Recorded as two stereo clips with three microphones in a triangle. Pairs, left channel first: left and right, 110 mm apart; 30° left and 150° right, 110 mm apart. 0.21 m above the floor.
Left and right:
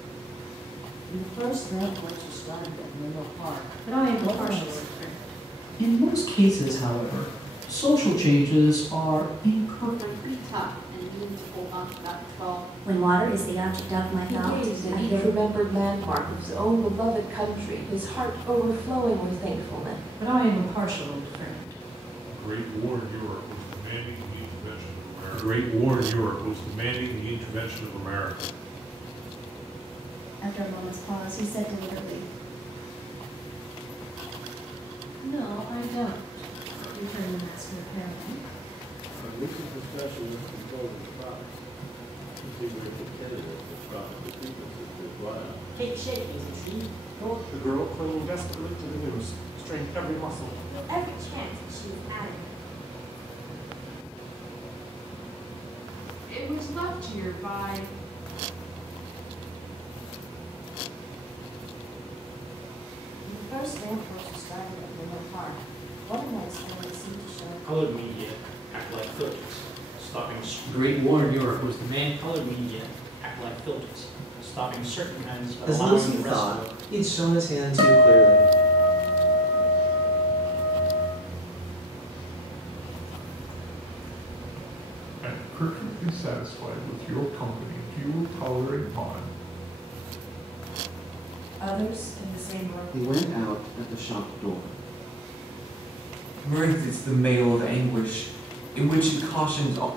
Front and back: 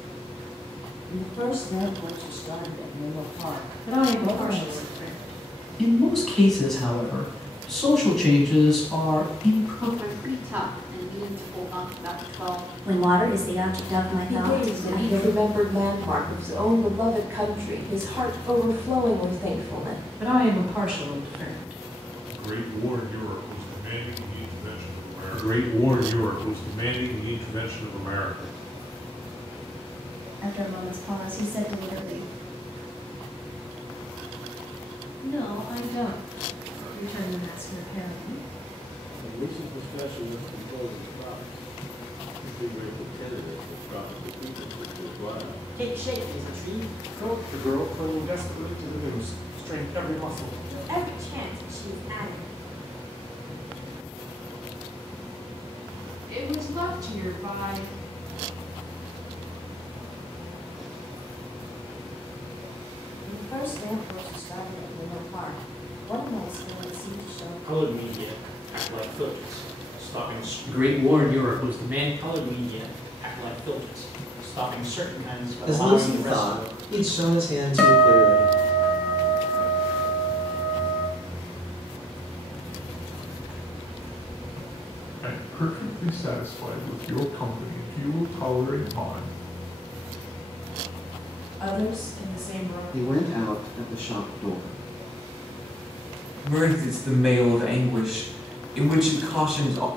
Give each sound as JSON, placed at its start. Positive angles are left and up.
{"t": 1.1, "sound": "a woman speaking", "azimuth_deg": 35, "distance_m": 1.5}
{"t": 3.9, "sound": "a woman speaking", "azimuth_deg": 10, "distance_m": 1.8}
{"t": 5.8, "sound": "a man speaking", "azimuth_deg": 115, "distance_m": 1.2}
{"t": 10.0, "sound": "a woman speaking", "azimuth_deg": -95, "distance_m": 1.3}
{"t": 12.8, "sound": "a woman speaking", "azimuth_deg": -125, "distance_m": 1.2}
{"t": 14.3, "sound": "a woman speaking", "azimuth_deg": -140, "distance_m": 1.2}
{"t": 20.2, "sound": "a woman speaking", "azimuth_deg": -75, "distance_m": 1.3}
{"t": 22.3, "sound": "a man speaking", "azimuth_deg": -110, "distance_m": 1.3}
{"t": 25.3, "sound": "a man speaking", "azimuth_deg": -10, "distance_m": 1.2}
{"t": 30.4, "sound": "a woman speaking", "azimuth_deg": 150, "distance_m": 1.1}
{"t": 35.2, "sound": "a woman speaking", "azimuth_deg": 75, "distance_m": 1.1}
{"t": 39.2, "sound": "a man speaking", "azimuth_deg": 80, "distance_m": 1.8}
{"t": 45.8, "sound": "a man speaking", "azimuth_deg": -115, "distance_m": 1.0}
{"t": 47.5, "sound": "a man speaking", "azimuth_deg": 150, "distance_m": 1.9}
{"t": 50.7, "sound": "a woman speaking", "azimuth_deg": -115, "distance_m": 1.2}
{"t": 56.3, "sound": "a woman speaking", "azimuth_deg": 165, "distance_m": 1.7}
{"t": 63.2, "sound": "a woman speaking", "azimuth_deg": 15, "distance_m": 1.0}
{"t": 67.6, "sound": "a man speaking", "azimuth_deg": -170, "distance_m": 1.5}
{"t": 70.7, "sound": "a man speaking", "azimuth_deg": -85, "distance_m": 1.3}
{"t": 72.2, "sound": "a man speaking", "azimuth_deg": -175, "distance_m": 1.3}
{"t": 75.7, "sound": "a man speaking", "azimuth_deg": -170, "distance_m": 1.3}
{"t": 77.8, "sound": "a guitar", "azimuth_deg": -50, "distance_m": 1.0}
{"t": 82.4, "sound": "footsteps", "azimuth_deg": 85, "distance_m": 0.9}
{"t": 85.2, "sound": "a man speaking", "azimuth_deg": -20, "distance_m": 1.1}
{"t": 91.6, "sound": "a woman speaking", "azimuth_deg": 120, "distance_m": 1.6}
{"t": 92.9, "sound": "a man speaking", "azimuth_deg": 85, "distance_m": 1.1}
{"t": 96.4, "sound": "a man speaking", "azimuth_deg": 130, "distance_m": 1.0}